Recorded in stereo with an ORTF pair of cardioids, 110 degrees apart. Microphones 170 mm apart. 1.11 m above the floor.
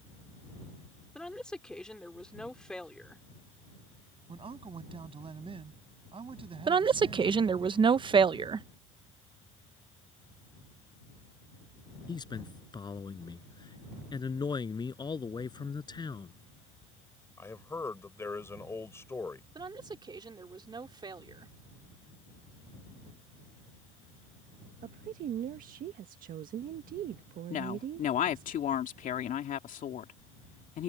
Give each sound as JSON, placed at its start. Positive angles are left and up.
{"t": 1.1, "sound": "a woman speaking", "azimuth_deg": 5}
{"t": 4.3, "sound": "a man speaking", "azimuth_deg": -35}
{"t": 6.7, "sound": "a woman speaking", "azimuth_deg": -30}
{"t": 12.1, "sound": "a man speaking", "azimuth_deg": 25}
{"t": 17.4, "sound": "a man speaking", "azimuth_deg": 15}
{"t": 19.6, "sound": "a woman speaking", "azimuth_deg": -25}
{"t": 24.8, "sound": "a woman speaking", "azimuth_deg": -60}
{"t": 27.5, "sound": "a woman speaking", "azimuth_deg": 55}